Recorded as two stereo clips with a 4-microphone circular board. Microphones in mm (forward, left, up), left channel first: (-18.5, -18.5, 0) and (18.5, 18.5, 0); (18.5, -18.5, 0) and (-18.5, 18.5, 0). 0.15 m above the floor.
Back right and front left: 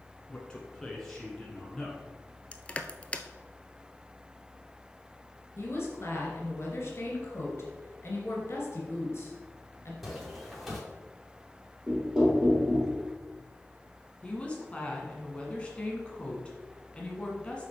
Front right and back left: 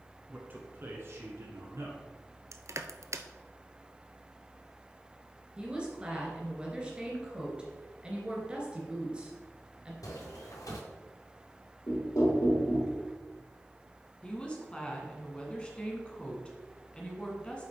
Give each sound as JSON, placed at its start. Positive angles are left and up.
{"t": 0.3, "sound": "a man speaking", "azimuth_deg": 170, "distance_m": 1.4}
{"t": 2.5, "sound": "crushing", "azimuth_deg": 160, "distance_m": 0.6}
{"t": 5.6, "sound": "a woman speaking", "azimuth_deg": -155, "distance_m": 2.5}
{"t": 10.0, "sound": "footsteps", "azimuth_deg": -40, "distance_m": 3.5}
{"t": 11.9, "sound": "knocking", "azimuth_deg": -30, "distance_m": 3.5}
{"t": 14.2, "sound": "a woman speaking", "azimuth_deg": -90, "distance_m": 1.8}